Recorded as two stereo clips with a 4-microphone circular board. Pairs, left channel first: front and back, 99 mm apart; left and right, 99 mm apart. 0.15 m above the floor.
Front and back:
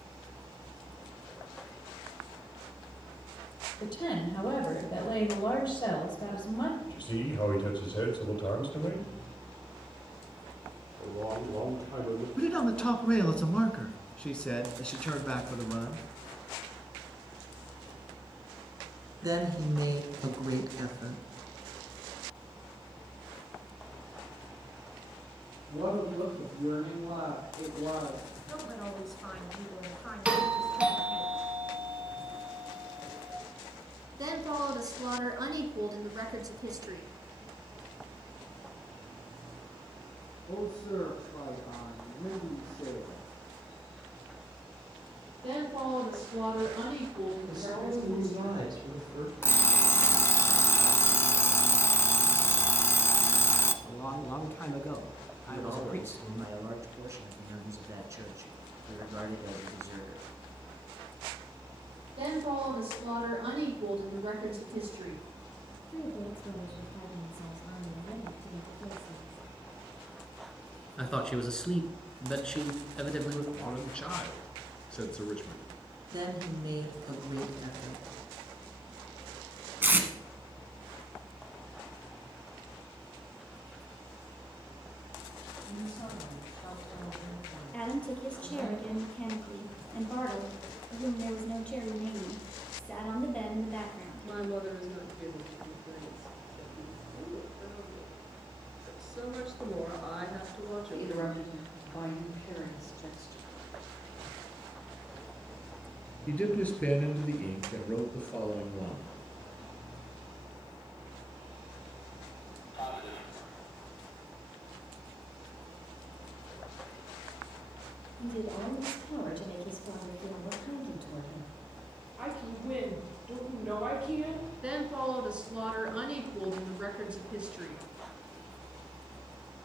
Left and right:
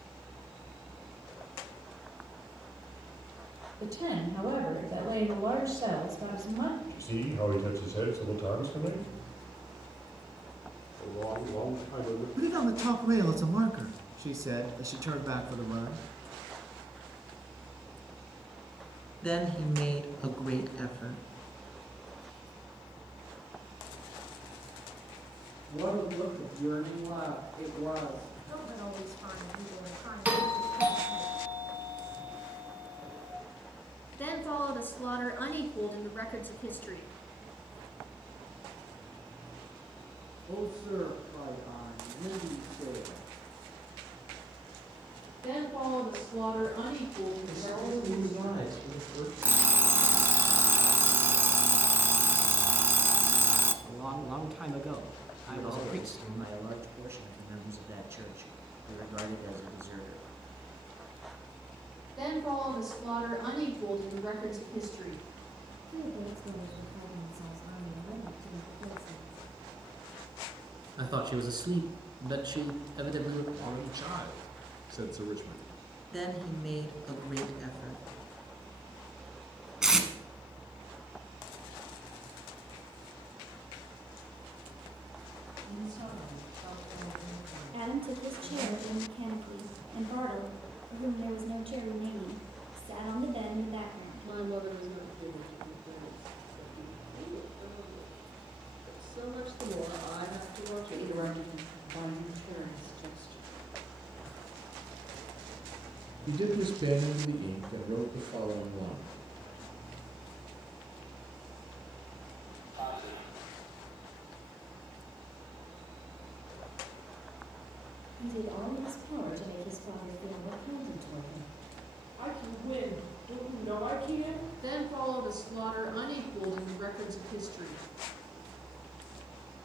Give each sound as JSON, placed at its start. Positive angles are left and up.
{"t": 3.8, "sound": "a woman speaking", "azimuth_deg": -40, "distance_m": 4.5}
{"t": 6.8, "sound": "a man speaking", "azimuth_deg": 35, "distance_m": 4.0}
{"t": 11.0, "sound": "a man speaking", "azimuth_deg": 140, "distance_m": 2.5}
{"t": 12.4, "sound": "a man speaking", "azimuth_deg": -70, "distance_m": 1.3}
{"t": 19.2, "sound": "a woman speaking", "azimuth_deg": 165, "distance_m": 1.6}
{"t": 25.7, "sound": "a woman speaking", "azimuth_deg": -155, "distance_m": 6.5}
{"t": 28.5, "sound": "a woman speaking", "azimuth_deg": -85, "distance_m": 1.6}
{"t": 30.2, "sound": "a doorbell", "azimuth_deg": -125, "distance_m": 1.6}
{"t": 34.2, "sound": "a woman speaking", "azimuth_deg": 155, "distance_m": 1.6}
{"t": 40.5, "sound": "a man speaking", "azimuth_deg": -30, "distance_m": 2.0}
{"t": 45.4, "sound": "a woman speaking", "azimuth_deg": -160, "distance_m": 3.5}
{"t": 47.5, "sound": "a woman speaking", "azimuth_deg": -140, "distance_m": 5.5}
{"t": 49.4, "sound": "an alarm clock", "azimuth_deg": -40, "distance_m": 0.6}
{"t": 53.8, "sound": "a man speaking", "azimuth_deg": -10, "distance_m": 1.0}
{"t": 55.5, "sound": "a man speaking", "azimuth_deg": -140, "distance_m": 1.5}
{"t": 62.2, "sound": "a woman speaking", "azimuth_deg": -175, "distance_m": 6.0}
{"t": 65.9, "sound": "a woman speaking", "azimuth_deg": -55, "distance_m": 1.5}
{"t": 71.0, "sound": "a man speaking", "azimuth_deg": -80, "distance_m": 1.5}
{"t": 73.5, "sound": "a man speaking", "azimuth_deg": -75, "distance_m": 1.4}
{"t": 76.1, "sound": "a woman speaking", "azimuth_deg": 180, "distance_m": 2.0}
{"t": 79.8, "sound": "tape being pulled", "azimuth_deg": -165, "distance_m": 1.2}
{"t": 85.6, "sound": "a woman speaking", "azimuth_deg": -50, "distance_m": 5.0}
{"t": 87.7, "sound": "a woman speaking", "azimuth_deg": -75, "distance_m": 3.0}
{"t": 94.2, "sound": "a woman speaking", "azimuth_deg": -95, "distance_m": 2.5}
{"t": 100.9, "sound": "a woman speaking", "azimuth_deg": -55, "distance_m": 4.0}
{"t": 106.3, "sound": "a man speaking", "azimuth_deg": -70, "distance_m": 1.9}
{"t": 112.7, "sound": "a man speaking", "azimuth_deg": -40, "distance_m": 4.5}
{"t": 118.2, "sound": "a woman speaking", "azimuth_deg": -25, "distance_m": 3.5}
{"t": 122.2, "sound": "a woman speaking", "azimuth_deg": -105, "distance_m": 3.0}
{"t": 124.6, "sound": "a woman speaking", "azimuth_deg": -105, "distance_m": 2.0}